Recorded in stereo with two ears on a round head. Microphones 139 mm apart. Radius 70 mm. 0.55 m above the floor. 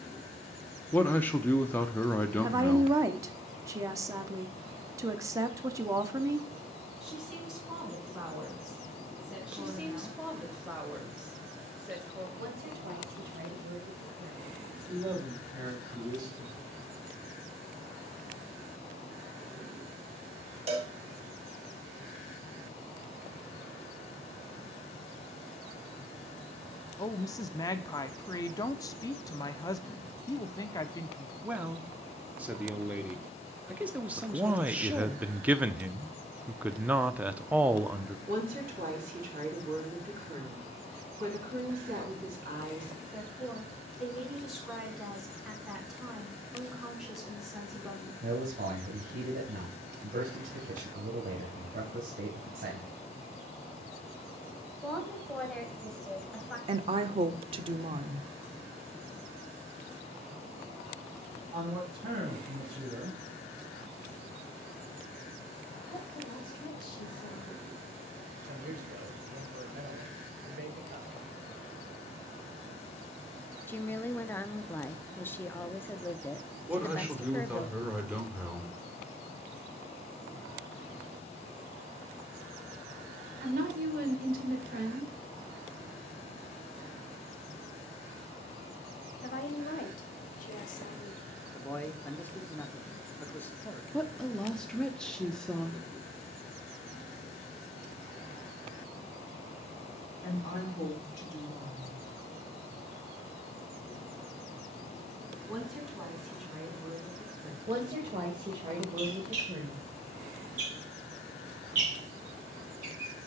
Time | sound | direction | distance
0.9 | a man speaking | 10° left (ahead or behind) | 0.7 m
2.4 | a woman speaking | 20° right (ahead or behind) | 1.0 m
7.0 | a woman speaking | 5° right (ahead or behind) | 5.5 m
9.5 | a woman speaking | 5° right (ahead or behind) | 3 m
12.4 | a woman speaking | 70° right (ahead or behind) | 3.5 m
14.9 | a man speaking | 25° right (ahead or behind) | 3 m
20.7 | a cowbell | 40° right (ahead or behind) | 1.4 m
27.0 | a woman speaking | 25° left (ahead or behind) | 0.8 m
31.4 | a man speaking | 10° right (ahead or behind) | 0.9 m
34.2 | a man speaking | 10° right (ahead or behind) | 0.6 m
38.3 | a woman speaking | 60° right (ahead or behind) | 6 m
43.1 | a woman speaking | centre (ahead or behind) | 5 m
48.2 | a man speaking | 55° right (ahead or behind) | 3 m
54.8 | a woman speaking | 5° left (ahead or behind) | 3 m
56.7 | a woman speaking | 35° right (ahead or behind) | 1.0 m
61.5 | a man speaking | 40° right (ahead or behind) | 4.5 m
65.9 | a woman speaking | 30° left (ahead or behind) | 4 m
68.4 | a man speaking | 60° right (ahead or behind) | 3 m
73.7 | a woman speaking | 15° left (ahead or behind) | 0.6 m
76.7 | a man speaking | 10° right (ahead or behind) | 2 m
83.4 | a woman speaking | 60° right (ahead or behind) | 2.5 m
89.2 | a woman speaking | 55° left (ahead or behind) | 1.5 m
91.5 | a man speaking | 10° left (ahead or behind) | 1.0 m
93.9 | a woman speaking | 5° left (ahead or behind) | 0.8 m
100.2 | a woman speaking | 25° left (ahead or behind) | 5 m
105.5 | a woman speaking | 5° right (ahead or behind) | 6 m
107.7 | a woman speaking | 35° right (ahead or behind) | 2.5 m
109.0 | a squeak | 55° right (ahead or behind) | 4 m